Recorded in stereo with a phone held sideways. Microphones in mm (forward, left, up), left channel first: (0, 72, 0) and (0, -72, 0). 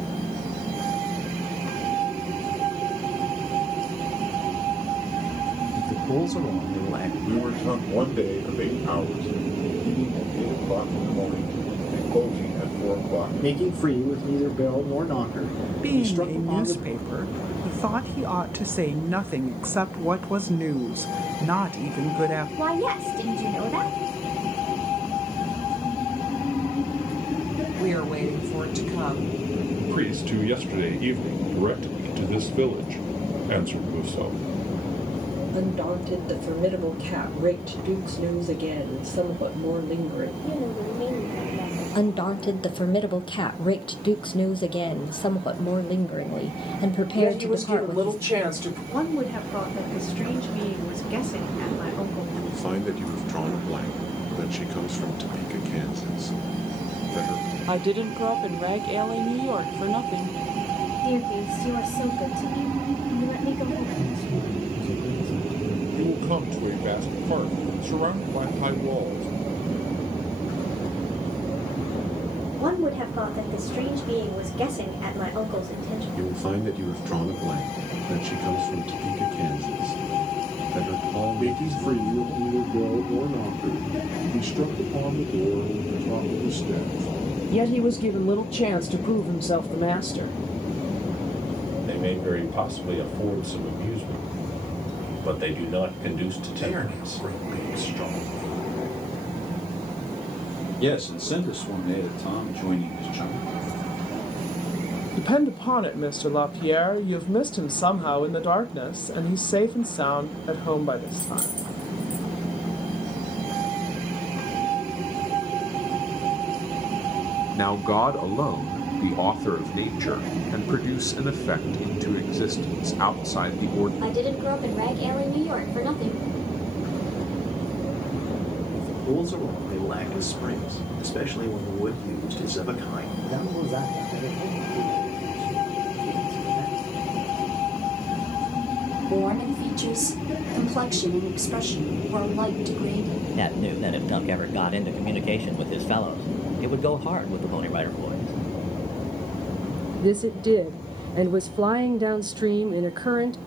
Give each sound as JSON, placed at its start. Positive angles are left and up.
{"t": 5.8, "sound": "a man speaking", "side_deg": 30, "distance_m": 0.6}
{"t": 7.3, "sound": "a man speaking", "side_deg": 5, "distance_m": 3.0}
{"t": 13.4, "sound": "a man speaking", "side_deg": 15, "distance_m": 1.0}
{"t": 15.8, "sound": "a woman speaking", "side_deg": -15, "distance_m": 0.5}
{"t": 22.6, "sound": "a woman speaking", "side_deg": -15, "distance_m": 0.8}
{"t": 27.8, "sound": "a woman speaking", "side_deg": -5, "distance_m": 2.5}
{"t": 29.8, "sound": "a man speaking", "side_deg": -70, "distance_m": 1.0}
{"t": 35.5, "sound": "a woman speaking", "side_deg": -65, "distance_m": 1.7}
{"t": 40.4, "sound": "a woman speaking", "side_deg": 10, "distance_m": 3.0}
{"t": 42.0, "sound": "a woman speaking", "side_deg": 35, "distance_m": 0.7}
{"t": 47.1, "sound": "a woman speaking", "side_deg": -20, "distance_m": 3.0}
{"t": 48.9, "sound": "a woman speaking", "side_deg": 5, "distance_m": 2.5}
{"t": 52.3, "sound": "a man speaking", "side_deg": 0, "distance_m": 1.0}
{"t": 57.7, "sound": "a woman speaking", "side_deg": -35, "distance_m": 0.6}
{"t": 61.0, "sound": "a woman speaking", "side_deg": 45, "distance_m": 1.2}
{"t": 64.0, "sound": "a man speaking", "side_deg": 30, "distance_m": 3.5}
{"t": 66.0, "sound": "a man speaking", "side_deg": -65, "distance_m": 0.6}
{"t": 72.6, "sound": "a woman speaking", "side_deg": -30, "distance_m": 2.5}
{"t": 76.2, "sound": "a man speaking", "side_deg": -10, "distance_m": 2.5}
{"t": 81.4, "sound": "a man speaking", "side_deg": -10, "distance_m": 2.5}
{"t": 87.5, "sound": "a woman speaking", "side_deg": 40, "distance_m": 0.6}
{"t": 91.9, "sound": "a man speaking", "side_deg": -15, "distance_m": 3.5}
{"t": 96.6, "sound": "a man speaking", "side_deg": -15, "distance_m": 3.5}
{"t": 100.8, "sound": "a man speaking", "side_deg": 40, "distance_m": 1.4}
{"t": 105.2, "sound": "a woman speaking", "side_deg": 35, "distance_m": 0.7}
{"t": 111.1, "sound": "keys jangling", "side_deg": -30, "distance_m": 1.4}
{"t": 117.6, "sound": "a man speaking", "side_deg": 25, "distance_m": 0.6}
{"t": 124.0, "sound": "a woman speaking", "side_deg": -30, "distance_m": 2.5}
{"t": 128.7, "sound": "a man speaking", "side_deg": 15, "distance_m": 3.0}
{"t": 133.3, "sound": "a man speaking", "side_deg": -50, "distance_m": 1.9}
{"t": 139.1, "sound": "a woman speaking", "side_deg": -25, "distance_m": 2.5}
{"t": 143.4, "sound": "a man speaking", "side_deg": 55, "distance_m": 0.5}
{"t": 150.0, "sound": "a woman speaking", "side_deg": -30, "distance_m": 0.5}